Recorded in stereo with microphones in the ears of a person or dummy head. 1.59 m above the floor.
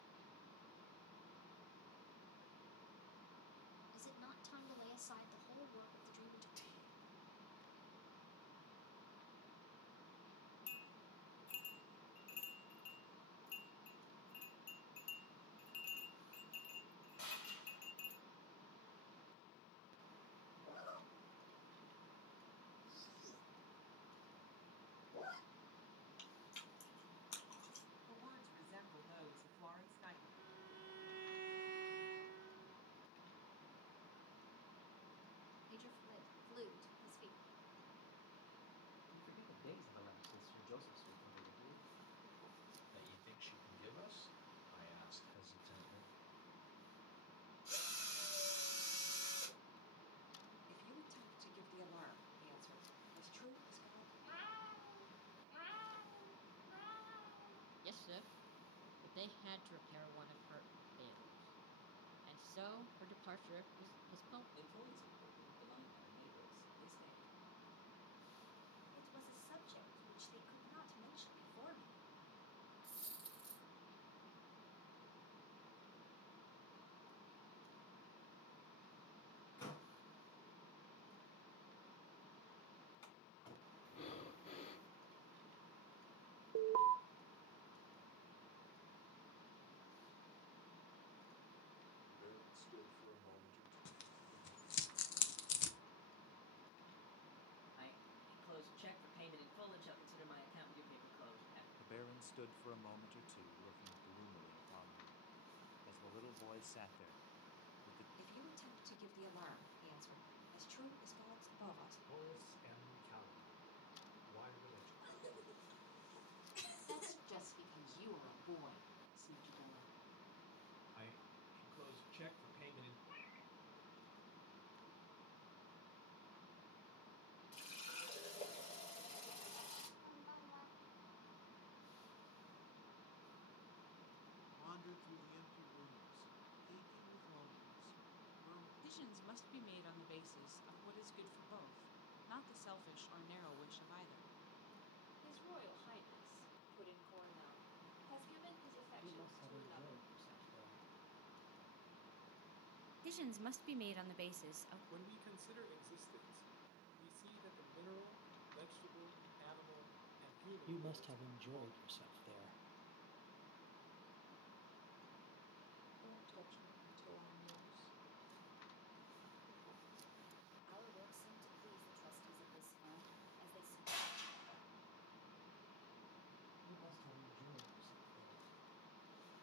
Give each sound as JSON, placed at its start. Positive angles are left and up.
{"t": 3.9, "sound": "a woman speaking", "side_deg": 80, "distance_m": 1.6}
{"t": 6.6, "sound": "whispering", "side_deg": 60, "distance_m": 3.0}
{"t": 10.7, "sound": "a bell", "side_deg": 40, "distance_m": 0.9}
{"t": 17.2, "sound": "a gunshot", "side_deg": 60, "distance_m": 4.0}
{"t": 20.6, "sound": "a zipper", "side_deg": 40, "distance_m": 3.5}
{"t": 26.2, "sound": "chewing", "side_deg": 60, "distance_m": 2.5}
{"t": 28.1, "sound": "a woman speaking", "side_deg": 0, "distance_m": 1.4}
{"t": 30.4, "sound": "a violin", "side_deg": -45, "distance_m": 1.6}
{"t": 35.7, "sound": "a woman speaking", "side_deg": 75, "distance_m": 3.5}
{"t": 39.1, "sound": "a man speaking", "side_deg": 80, "distance_m": 1.1}
{"t": 42.9, "sound": "a man speaking", "side_deg": 55, "distance_m": 4.0}
{"t": 47.6, "sound": "a drill", "side_deg": 50, "distance_m": 3.5}
{"t": 50.7, "sound": "a woman speaking", "side_deg": 45, "distance_m": 1.9}
{"t": 54.2, "sound": "a cat meowing", "side_deg": 50, "distance_m": 2.0}
{"t": 57.8, "sound": "a man speaking", "side_deg": -70, "distance_m": 0.6}
{"t": 64.5, "sound": "a man speaking", "side_deg": 65, "distance_m": 3.5}
{"t": 69.0, "sound": "a woman speaking", "side_deg": 70, "distance_m": 3.5}
{"t": 72.8, "sound": "a dropped coin", "side_deg": 25, "distance_m": 1.6}
{"t": 79.6, "sound": "a door slam", "side_deg": 25, "distance_m": 2.0}
{"t": 83.8, "sound": "breathing", "side_deg": 35, "distance_m": 0.5}
{"t": 86.5, "sound": "an alarm", "side_deg": -60, "distance_m": 0.6}
{"t": 92.1, "sound": "a man speaking", "side_deg": 40, "distance_m": 4.5}
{"t": 93.8, "sound": "tearing paper", "side_deg": 60, "distance_m": 0.8}
{"t": 97.8, "sound": "a man speaking", "side_deg": 60, "distance_m": 1.9}
{"t": 101.8, "sound": "a man speaking", "side_deg": 40, "distance_m": 0.5}
{"t": 108.2, "sound": "a woman speaking", "side_deg": 80, "distance_m": 2.0}
{"t": 112.1, "sound": "a man speaking", "side_deg": 55, "distance_m": 5.0}
{"t": 115.0, "sound": "a cough", "side_deg": 65, "distance_m": 5.0}
{"t": 116.9, "sound": "a woman speaking", "side_deg": 85, "distance_m": 1.5}
{"t": 121.0, "sound": "a man speaking", "side_deg": -10, "distance_m": 1.8}
{"t": 123.1, "sound": "a cat meowing", "side_deg": 50, "distance_m": 1.8}
{"t": 127.5, "sound": "a running tap", "side_deg": 30, "distance_m": 1.1}
{"t": 130.0, "sound": "a woman speaking", "side_deg": 50, "distance_m": 4.5}
{"t": 134.4, "sound": "a man speaking", "side_deg": 85, "distance_m": 1.1}
{"t": 138.8, "sound": "a woman speaking", "side_deg": 70, "distance_m": 0.7}
{"t": 145.2, "sound": "a woman speaking", "side_deg": 65, "distance_m": 3.5}
{"t": 149.0, "sound": "a man speaking", "side_deg": 5, "distance_m": 0.9}
{"t": 153.0, "sound": "a woman speaking", "side_deg": -45, "distance_m": 0.6}
{"t": 154.9, "sound": "a man speaking", "side_deg": -50, "distance_m": 0.8}
{"t": 160.7, "sound": "a man speaking", "side_deg": -35, "distance_m": 0.7}
{"t": 166.0, "sound": "a woman speaking", "side_deg": 60, "distance_m": 3.5}
{"t": 170.7, "sound": "a woman speaking", "side_deg": -20, "distance_m": 1.2}
{"t": 173.9, "sound": "a gunshot", "side_deg": 55, "distance_m": 4.0}
{"t": 176.6, "sound": "a man speaking", "side_deg": 25, "distance_m": 2.0}